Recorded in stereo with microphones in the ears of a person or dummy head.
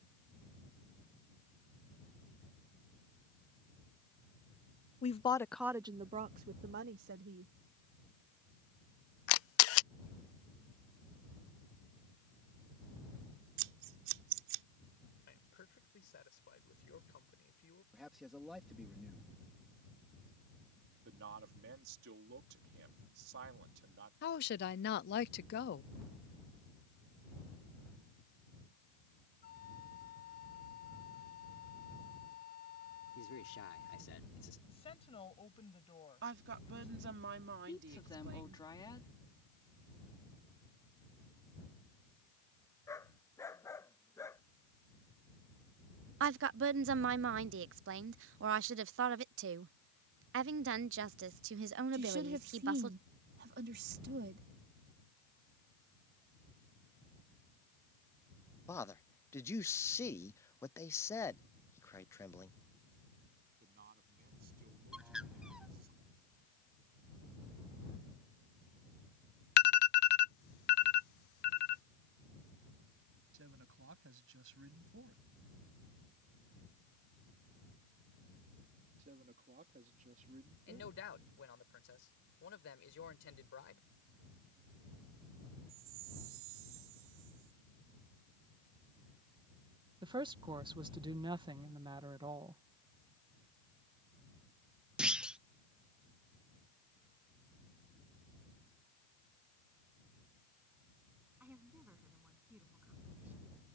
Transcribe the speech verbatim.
"We've bought a cottage in the Bronx with the money," said he. "I am perfectly satisfied with your company if you will—" "Perhaps he has a life to be renewed." The knot of men still looked at him, silent and not— "How should I not like to go?" "He's very shy," I said. It's a sentinel opened the door. "I've got burdens on my mind," he explained. "Heaps of them, O Dryad." "I've got burdens on my mind," he explained, "or I should have thought of it too." Having done justice to his own abilities, should have he seen, bustled, have understood. "Father, did you see what they said?" he cried, trembling. The knot of men still looked at him. Seven o'clock has just ridden forth. Seven o'clock has just ridden forth. "And no doubt," went on the princess, "one of them is your intended bride." The first course was to do nothing in the matter at all. I have never heard a more beautiful conversation.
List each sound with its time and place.
5.0 s a woman speaking: 35° left (ahead or behind); by 7.5 s 75° right (ahead or behind)
9.3 s a camera shutter: 90° left
13.6 s scissors: 70° right (ahead or behind)
15.3 s a man speaking: 50° left (ahead or behind)
17.9 s a man speaking: 5° right (ahead or behind)
21.1 s a man speaking: 75° right (ahead or behind)
24.2 s a woman speaking: 65° left (ahead or behind)
29.4 s a flute: 45° left (ahead or behind)
33.1 s a man speaking: 70° left (ahead or behind)
34.7 s a woman speaking: 25° left (ahead or behind)
36.2 s a woman speaking: 60° right (ahead or behind)
37.7 s a woman speaking: 15° left (ahead or behind)
42.9 s a dog barking: 10° left (ahead or behind)
46.2 s a woman speaking: 70° right (ahead or behind)
51.9 s a woman speaking: 65° right (ahead or behind)
58.7 s a man speaking: 20° left (ahead or behind)
63.6 s a man speaking: 55° right (ahead or behind)
64.9 s a bird: 10° right (ahead or behind)
69.6 s an alarm: 50° left (ahead or behind)
73.3 s a man speaking: 75° right (ahead or behind)
79.0 s a man speaking: 45° right (ahead or behind)
80.7 s a man speaking: 60° left (ahead or behind)
85.7 s a chime: 85° right
90.0 s a woman speaking: 30° right (ahead or behind)
95.0 s a clunk: centre (ahead or behind)
101.4 s a woman speaking: 15° right (ahead or behind)